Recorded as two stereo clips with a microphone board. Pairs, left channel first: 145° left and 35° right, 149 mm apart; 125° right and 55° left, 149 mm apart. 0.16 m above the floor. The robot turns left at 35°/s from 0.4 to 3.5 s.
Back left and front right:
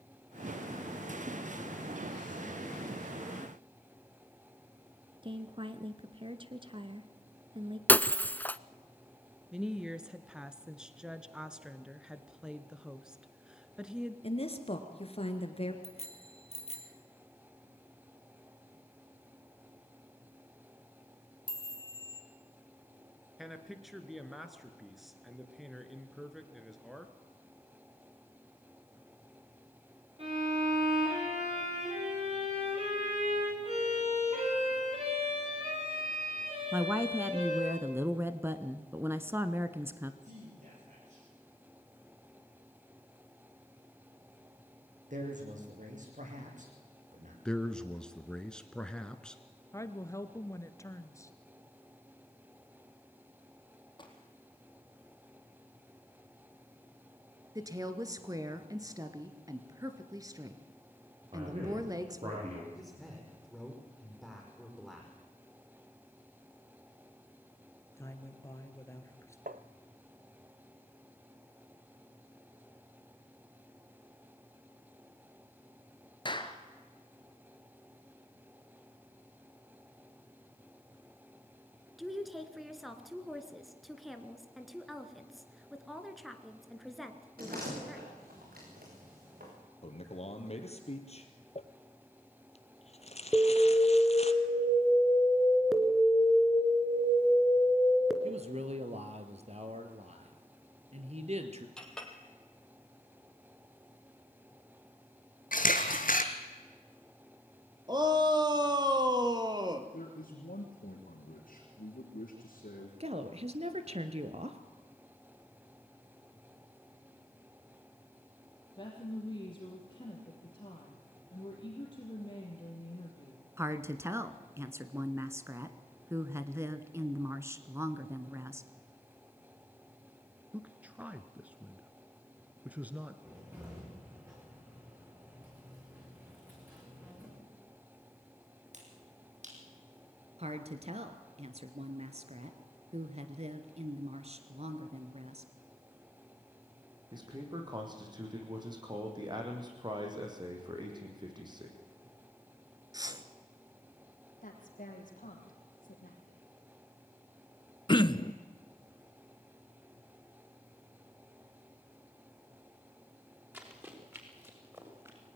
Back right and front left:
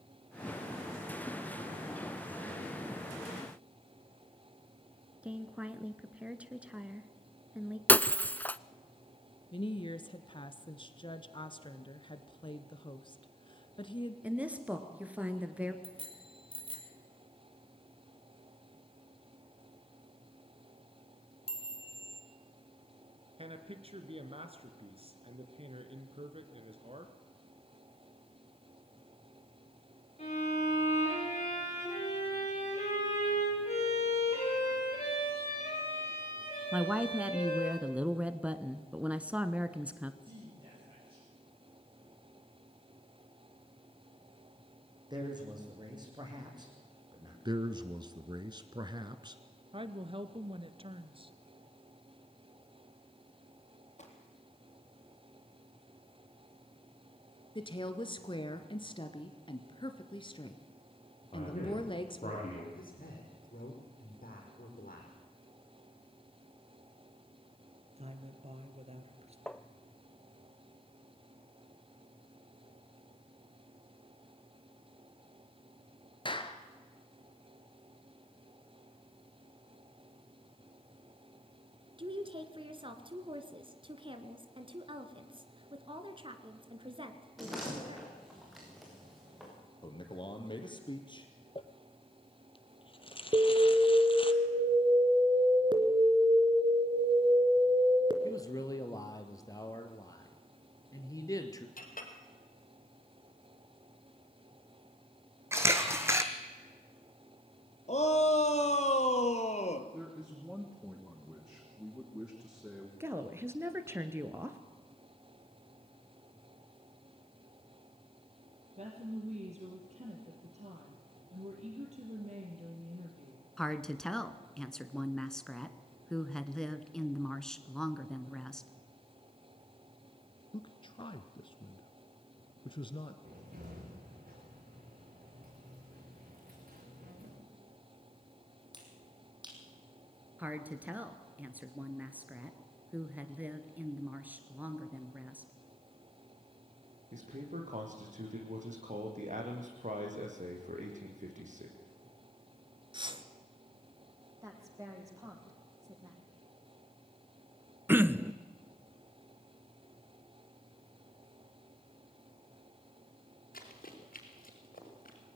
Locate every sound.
5.2 s a woman speaking: 20° right, 1.2 m
7.9 s breaking glass: 170° right, 0.5 m
9.5 s a woman speaking: 115° right, 1.4 m
14.2 s a woman speaking: 130° left, 2 m
15.8 s a bicycle bell: 105° left, 2 m
21.5 s a chime: 85° right, 1.7 m
23.4 s a man speaking: 55° left, 2 m
30.2 s a violin: 80° right, 9.5 m
36.7 s a woman speaking: 5° right, 1.1 m
40.2 s a man speaking: 5° right, 10 m
45.1 s a man speaking: 5° right, 6 m
47.5 s a man speaking: 65° left, 1.2 m
49.7 s a woman speaking: 85° left, 1.4 m
54.0 s a crack: 160° right, 4 m
57.5 s a woman speaking: 90° right, 2.0 m
61.3 s a man speaking: 80° right, 8 m
62.7 s a man speaking: 120° right, 6 m
68.0 s a man speaking: 80° left, 2.5 m
69.5 s tapping: 40° right, 1.0 m
76.2 s a clap: 170° right, 1.8 m
82.0 s a woman speaking: 55° left, 1.9 m
87.4 s a door slam: 35° right, 9 m
89.8 s a man speaking: straight behind, 3.5 m
91.5 s crumpling: 175° right, 1.3 m
93.3 s an alarm: 50° left, 2 m
98.2 s a man speaking: 65° right, 2.5 m
101.8 s a clink: 130° right, 2.5 m
105.5 s a camera shutter: 130° left, 2 m
107.9 s a shout: 90° right, 3 m
109.9 s a man speaking: 140° left, 5 m
113.0 s a woman speaking: 10° right, 1.8 m
118.8 s a woman speaking: 90° left, 4 m
123.6 s a woman speaking: 50° right, 1.3 m
130.5 s a man speaking: 110° right, 1.2 m
133.2 s a cupboard door: 40° left, 8 m
138.7 s a finger snap: 5° right, 4.5 m
140.4 s a woman speaking: 20° right, 1.8 m
147.1 s a man speaking: 25° left, 5 m
152.9 s a whoosh: 15° left, 1.3 m
154.4 s a woman speaking: 125° left, 5 m
157.9 s throat clearing: 120° left, 0.6 m
163.5 s running footsteps: 110° right, 7 m; by 165.2 s 105° right, 8.5 m